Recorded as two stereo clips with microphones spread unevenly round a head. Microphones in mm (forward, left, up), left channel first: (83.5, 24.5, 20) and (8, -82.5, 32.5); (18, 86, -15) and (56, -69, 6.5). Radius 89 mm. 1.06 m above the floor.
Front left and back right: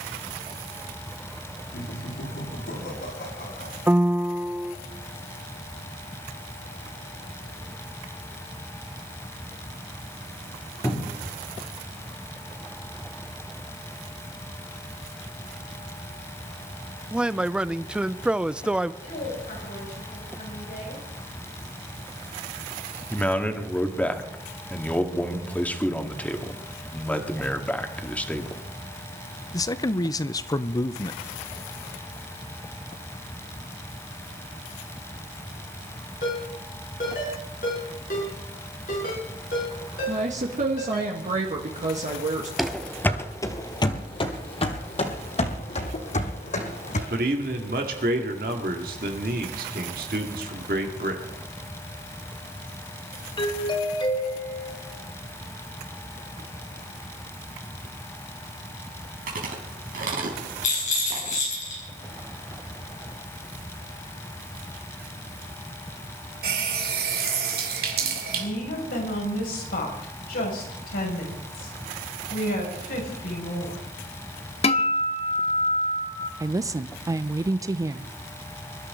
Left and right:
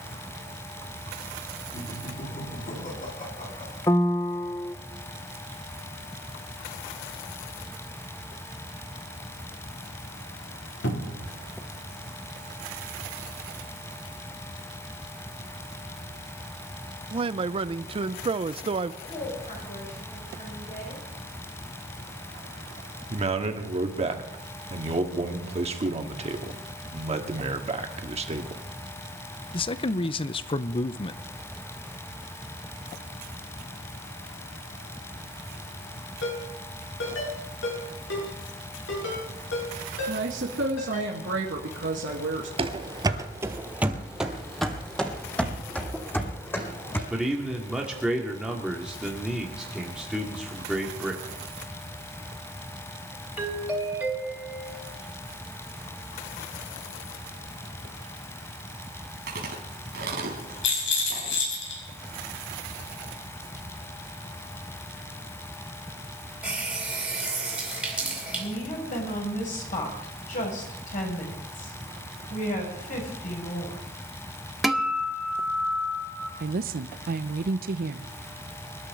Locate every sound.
1.7 s laughter: 60° left, 9.5 m; by 3.8 s 70° left, 11.5 m
3.9 s a piano: 155° left, 0.9 m
10.8 s a cupboard door: 125° left, 2.5 m
17.1 s a man speaking: 40° right, 0.5 m
19.0 s a woman speaking: 65° left, 6.5 m
23.1 s a man speaking: 25° right, 2.0 m
29.5 s a man speaking: 90° left, 0.6 m
36.2 s a ringtone: 100° left, 7 m
40.1 s a woman speaking: 95° right, 1.9 m
42.6 s running footsteps: 40° right, 1.5 m; by 47.0 s 25° left, 4.5 m
47.1 s a man speaking: 160° right, 2 m
53.4 s a doorbell: 5° left, 2.5 m
59.3 s chewing: 115° right, 4 m
60.6 s a rattle: 105° left, 5 m
66.4 s a running tap: 160° right, 2.5 m
68.3 s a woman speaking: 65° left, 6 m
74.6 s a guitar: 10° left, 1.5 m
76.4 s a woman speaking: 60° right, 0.7 m